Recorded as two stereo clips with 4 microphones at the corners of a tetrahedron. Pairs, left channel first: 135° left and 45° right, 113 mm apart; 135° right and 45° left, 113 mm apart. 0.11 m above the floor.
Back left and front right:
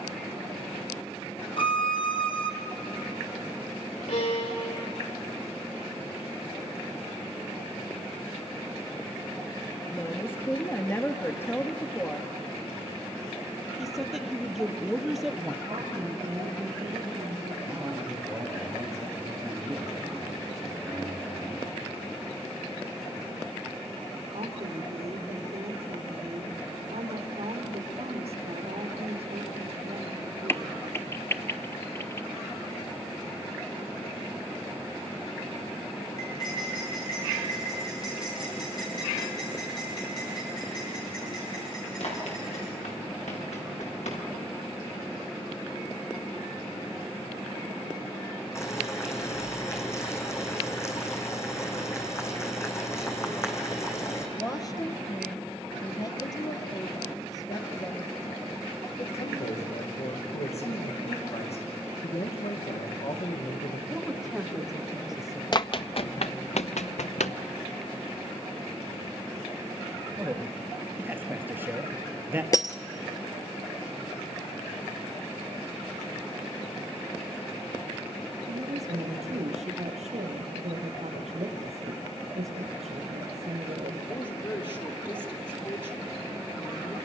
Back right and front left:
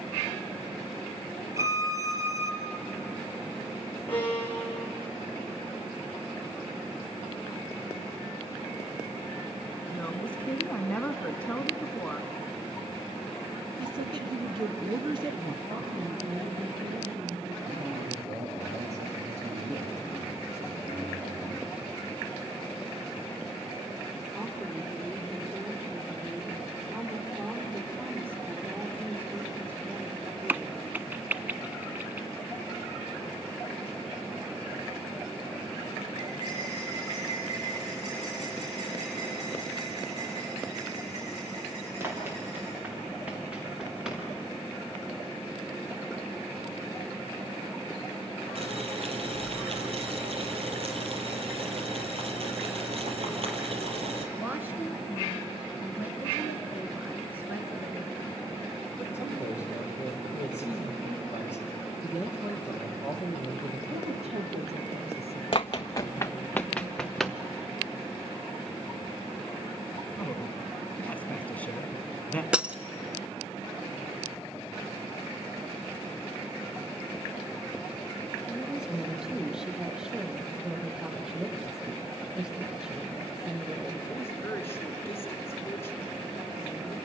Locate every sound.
1.6 s a violin: 105° left, 2 m
4.1 s a violin: 150° left, 5.5 m
9.9 s a woman speaking: 165° left, 1.6 m
13.8 s a woman speaking: 40° left, 1.7 m
15.7 s a woman speaking: 20° left, 6 m
17.6 s a man speaking: 45° left, 8.5 m
24.3 s a woman speaking: 25° right, 4.5 m
30.5 s a crack: 100° left, 0.6 m
36.2 s cutlery clinking: 80° left, 9.5 m
42.0 s running footsteps: 115° left, 6.5 m; by 44.2 s 130° left, 6.5 m
48.5 s boiling: 70° left, 3 m
54.4 s a woman speaking: 110° left, 1.9 m
59.1 s a man speaking: 120° left, 4 m
63.9 s a woman speaking: 40° left, 3.5 m
65.5 s running footsteps: 175° right, 0.8 m; by 67.4 s 135° left, 1.3 m
70.2 s a man speaking: 80° right, 1.1 m
72.5 s breaking glass: 120° left, 0.7 m
78.5 s a woman speaking: 35° right, 6.5 m
84.1 s a woman speaking: 165° left, 2.5 m